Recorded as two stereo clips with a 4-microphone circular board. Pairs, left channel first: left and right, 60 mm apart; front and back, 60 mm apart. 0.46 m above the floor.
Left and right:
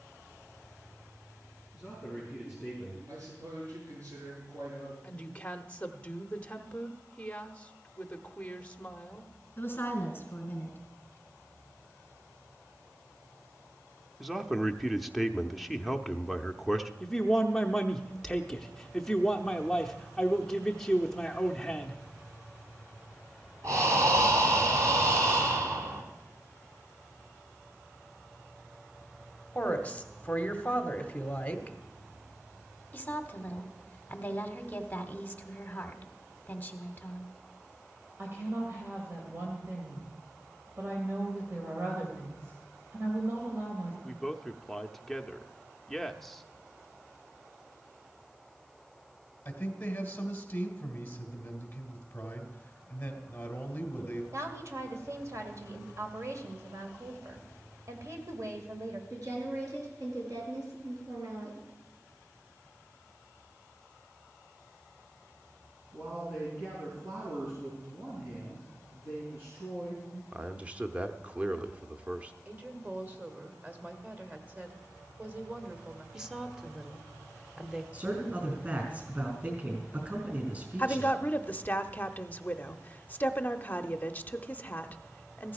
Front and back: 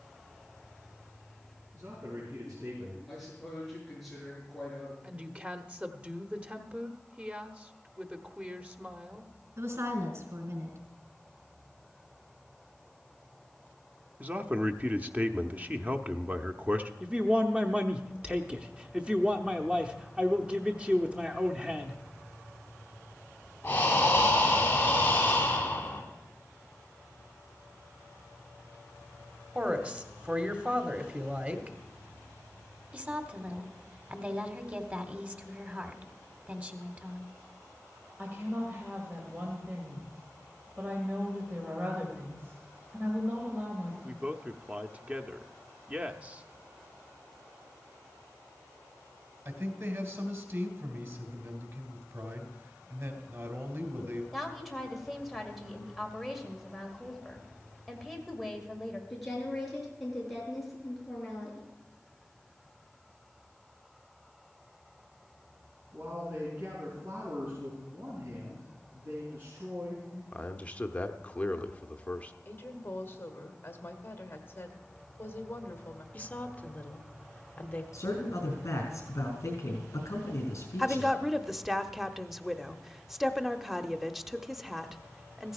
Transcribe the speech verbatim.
It's not a repeated statement. I suppose you consider it quite a... And you can't subdue the temper? He asked, with a queer smile. There was silence for a minute. His often repeated statement that she helped him by her question. If you want my money, take it. If you want my life, I will give it to you with my own hand. Horrocks, for your father, if you like. He sobbed a little, and they let her give that ease to her heart. Then she went on. I cannot have that one thing, but I know that there are other things, and I will not allow my... We both replied together, yes. I think they have some esteem for me, said the mendicant with pride, and that not only will they... Now he tried the same strategy in the operations around Colesburg, and paved the way for later... degenerated into deadness and formality. While they gathered flowers with one hand, they destroyed... I understood that clearly for the first... Adrian Bolsover, as my father had said, was a wonderful man. He sobbed a little, and they... Certain other facts about thinking accompanied the speech. Having got rid of the staff captain's widow, Stepan Arkadyevitch took his hat and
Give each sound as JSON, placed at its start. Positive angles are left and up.
{"t": 1.7, "sound": "a man speaking", "azimuth_deg": -155, "distance_m": 6.0}
{"t": 3.1, "sound": "a man speaking", "azimuth_deg": -90, "distance_m": 7.0}
{"t": 5.0, "sound": "a woman speaking", "azimuth_deg": 135, "distance_m": 1.0}
{"t": 9.6, "sound": "a woman speaking", "azimuth_deg": 145, "distance_m": 4.0}
{"t": 14.2, "sound": "a man speaking", "azimuth_deg": 180, "distance_m": 0.8}
{"t": 17.0, "sound": "a man speaking", "azimuth_deg": 155, "distance_m": 0.8}
{"t": 23.6, "sound": "breathing", "azimuth_deg": -60, "distance_m": 2.5}
{"t": 29.6, "sound": "a woman speaking", "azimuth_deg": 130, "distance_m": 1.3}
{"t": 32.9, "sound": "a woman speaking", "azimuth_deg": 130, "distance_m": 1.4}
{"t": 38.2, "sound": "a woman speaking", "azimuth_deg": -130, "distance_m": 2.5}
{"t": 44.0, "sound": "a man speaking", "azimuth_deg": 170, "distance_m": 0.7}
{"t": 49.5, "sound": "a man speaking", "azimuth_deg": 145, "distance_m": 2.5}
{"t": 54.3, "sound": "a woman speaking", "azimuth_deg": -95, "distance_m": 2.5}
{"t": 59.1, "sound": "a woman speaking", "azimuth_deg": -90, "distance_m": 6.0}
{"t": 65.9, "sound": "a man speaking", "azimuth_deg": -140, "distance_m": 4.5}
{"t": 70.3, "sound": "a man speaking", "azimuth_deg": -45, "distance_m": 0.8}
{"t": 72.5, "sound": "a woman speaking", "azimuth_deg": -40, "distance_m": 1.8}
{"t": 76.1, "sound": "a woman speaking", "azimuth_deg": -20, "distance_m": 1.1}
{"t": 77.9, "sound": "a man speaking", "azimuth_deg": -35, "distance_m": 5.0}
{"t": 80.8, "sound": "a woman speaking", "azimuth_deg": 100, "distance_m": 0.7}